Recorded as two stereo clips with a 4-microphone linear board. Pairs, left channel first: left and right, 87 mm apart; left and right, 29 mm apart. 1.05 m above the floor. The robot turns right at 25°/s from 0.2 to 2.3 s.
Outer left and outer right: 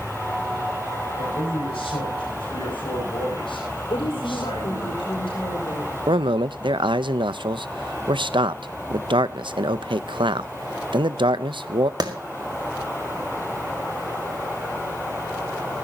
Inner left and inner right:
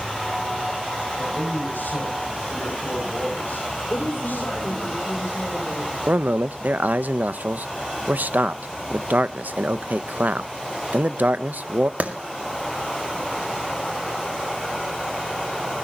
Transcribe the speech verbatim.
For a moment, their eyes and nostrils were stopped with darkness and opaque cloud. Then the darkness warped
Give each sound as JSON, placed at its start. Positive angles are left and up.
{"t": 1.2, "sound": "a man speaking", "side_deg": 85, "distance_m": 7.0}
{"t": 3.9, "sound": "a woman speaking", "side_deg": 75, "distance_m": 5.0}
{"t": 6.1, "sound": "a man speaking", "side_deg": -60, "distance_m": 0.8}
{"t": 12.0, "sound": "a clap", "side_deg": -50, "distance_m": 1.9}